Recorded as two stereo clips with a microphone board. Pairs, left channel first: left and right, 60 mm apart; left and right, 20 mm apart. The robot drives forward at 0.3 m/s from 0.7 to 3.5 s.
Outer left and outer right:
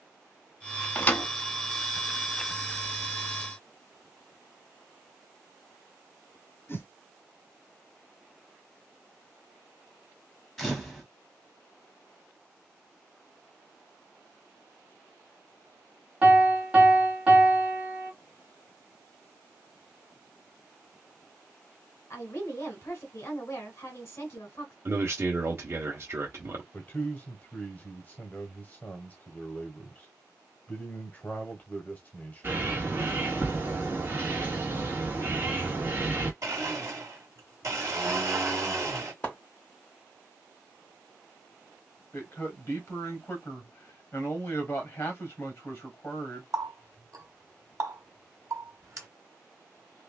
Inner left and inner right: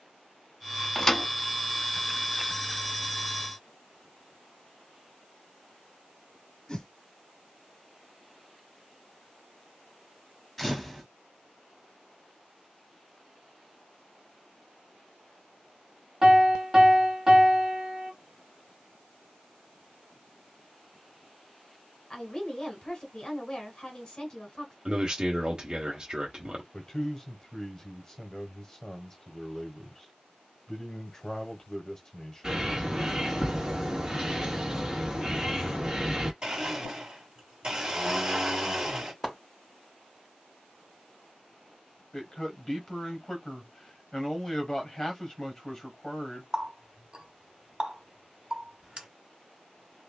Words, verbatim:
I really am perfectly unaware of having sent you a fox. Another standard altogether has directed my... By twos and threes he would send out his sons to their labors, bidding them travel to their destination. It cut deeper and quicker, and only about half as much was required.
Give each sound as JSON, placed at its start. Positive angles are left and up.
{"t": 0.9, "sound": "a thud", "side_deg": 30, "distance_m": 0.7}
{"t": 6.7, "sound": "a whoosh", "side_deg": 40, "distance_m": 0.8}
{"t": 10.6, "sound": "a camera shutter", "side_deg": 5, "distance_m": 1.4}
{"t": 16.2, "sound": "a piano", "side_deg": -20, "distance_m": 1.7}
{"t": 22.1, "sound": "a woman speaking", "side_deg": 40, "distance_m": 2.0}
{"t": 24.9, "sound": "a man speaking", "side_deg": -45, "distance_m": 1.2}
{"t": 26.7, "sound": "a man speaking", "side_deg": 25, "distance_m": 1.1}
{"t": 32.4, "sound": "a bird", "side_deg": -40, "distance_m": 1.5}
{"t": 36.4, "sound": "a blender", "side_deg": -50, "distance_m": 2.0}
{"t": 39.2, "sound": "a splash", "side_deg": 20, "distance_m": 2.5}
{"t": 42.1, "sound": "a man speaking", "side_deg": 35, "distance_m": 2.0}
{"t": 46.5, "sound": "a running tap", "side_deg": -60, "distance_m": 1.3}